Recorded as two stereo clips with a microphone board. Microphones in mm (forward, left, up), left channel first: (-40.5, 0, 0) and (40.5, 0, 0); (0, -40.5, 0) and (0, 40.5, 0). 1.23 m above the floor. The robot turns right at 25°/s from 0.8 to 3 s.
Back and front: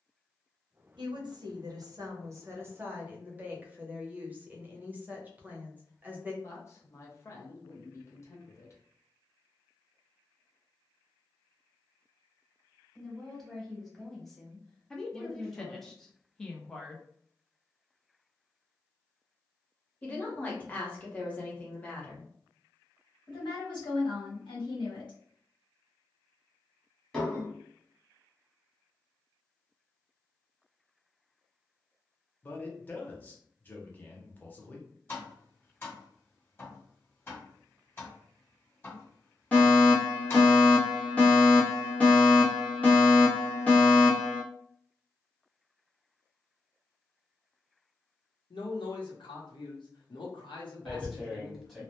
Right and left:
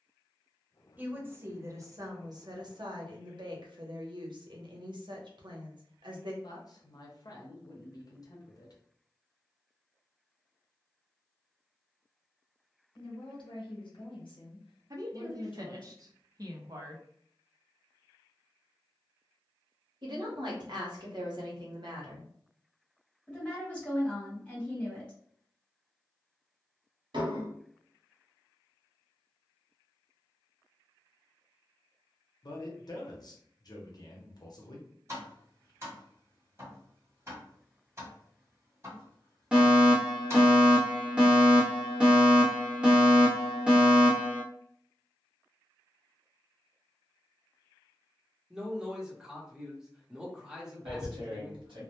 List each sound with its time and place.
1.0 s a woman speaking: 20° left, 0.7 m; by 6.3 s 70° left, 0.7 m
6.4 s a man speaking: 125° right, 0.8 m
12.9 s a woman speaking: 90° right, 0.9 m
14.9 s a woman speaking: 100° left, 0.6 m
20.0 s a woman speaking: 110° left, 1.0 m
23.3 s a woman speaking: 165° right, 1.2 m
27.1 s dishes clattering: 100° left, 1.0 m
32.4 s a man speaking: 115° right, 0.7 m
35.1 s tapping: 130° left, 1.4 m
39.5 s a fire alarm: 145° left, 0.9 m
48.5 s a man speaking: 170° left, 0.8 m
50.9 s tearing paper: 95° left, 1.0 m